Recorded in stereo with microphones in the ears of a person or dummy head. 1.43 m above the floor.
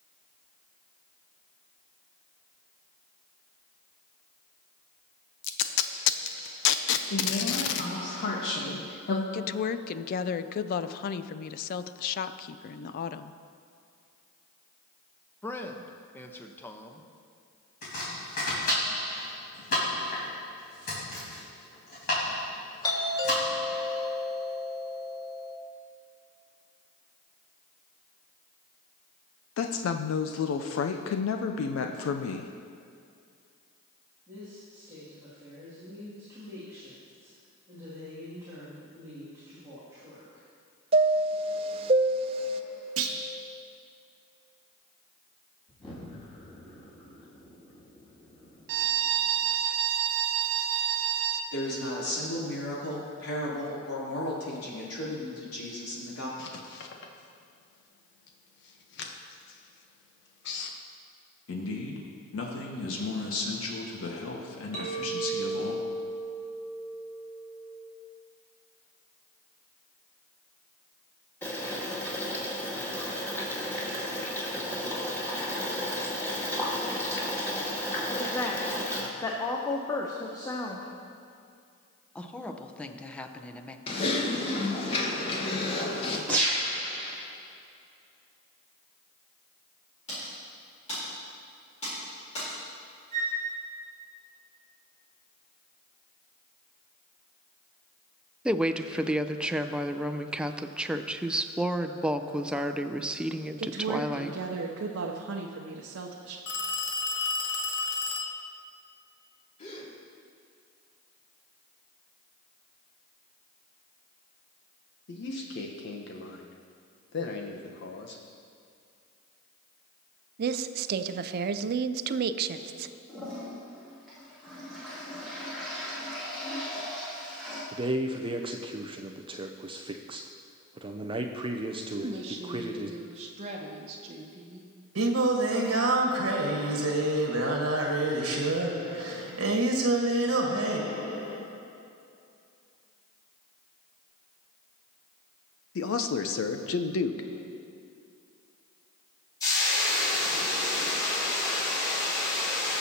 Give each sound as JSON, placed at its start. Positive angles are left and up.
{"t": 5.4, "sound": "tape being pulled", "side_deg": 70, "distance_m": 0.6}
{"t": 7.1, "sound": "a woman speaking", "side_deg": 70, "distance_m": 1.4}
{"t": 9.3, "sound": "a woman speaking", "side_deg": 55, "distance_m": 0.5}
{"t": 15.4, "sound": "a man speaking", "side_deg": 15, "distance_m": 1.0}
{"t": 17.8, "sound": "chopping", "side_deg": 50, "distance_m": 3.5}
{"t": 22.8, "sound": "a doorbell", "side_deg": 25, "distance_m": 2.5}
{"t": 29.6, "sound": "a woman speaking", "side_deg": 70, "distance_m": 0.5}
{"t": 34.3, "sound": "a woman speaking", "side_deg": -15, "distance_m": 2.5}
{"t": 40.9, "sound": "a chime", "side_deg": -30, "distance_m": 0.5}
{"t": 43.0, "sound": "a clunk", "side_deg": -85, "distance_m": 0.9}
{"t": 45.7, "sound": "an explosion", "side_deg": 35, "distance_m": 4.0}
{"t": 48.7, "sound": "a violin", "side_deg": -65, "distance_m": 0.5}
{"t": 51.5, "sound": "a woman speaking", "side_deg": 85, "distance_m": 3.5}
{"t": 56.4, "sound": "writing", "side_deg": 70, "distance_m": 1.1}
{"t": 61.5, "sound": "a man speaking", "side_deg": 80, "distance_m": 1.5}
{"t": 64.7, "sound": "a clink", "side_deg": 80, "distance_m": 2.0}
{"t": 71.4, "sound": "boiling", "side_deg": 15, "distance_m": 2.5}
{"t": 78.1, "sound": "a woman speaking", "side_deg": 15, "distance_m": 0.8}
{"t": 82.2, "sound": "a woman speaking", "side_deg": 10, "distance_m": 0.8}
{"t": 83.9, "sound": "typing on a keyboard", "side_deg": 35, "distance_m": 1.7}
{"t": 86.3, "sound": "a gunshot", "side_deg": 10, "distance_m": 3.5}
{"t": 90.1, "sound": "typing on a keyboard", "side_deg": 35, "distance_m": 4.0}
{"t": 93.1, "sound": "a flute", "side_deg": -40, "distance_m": 3.5}
{"t": 98.5, "sound": "a woman speaking", "side_deg": -5, "distance_m": 0.5}
{"t": 103.6, "sound": "a woman speaking", "side_deg": -85, "distance_m": 0.8}
{"t": 106.5, "sound": "a phone ringing", "side_deg": 70, "distance_m": 1.1}
{"t": 109.6, "sound": "a gasp", "side_deg": 40, "distance_m": 2.5}
{"t": 115.1, "sound": "a man speaking", "side_deg": 60, "distance_m": 1.1}
{"t": 120.4, "sound": "a woman speaking", "side_deg": -55, "distance_m": 0.5}
{"t": 123.1, "sound": "a toilet flushing", "side_deg": -5, "distance_m": 2.5}
{"t": 127.7, "sound": "a man speaking", "side_deg": -25, "distance_m": 0.6}
{"t": 131.9, "sound": "a woman speaking", "side_deg": -35, "distance_m": 0.9}
{"t": 134.9, "sound": "singing", "side_deg": -80, "distance_m": 1.4}
{"t": 145.8, "sound": "a man speaking", "side_deg": 75, "distance_m": 0.8}
{"t": 149.4, "sound": "frying", "side_deg": 25, "distance_m": 4.0}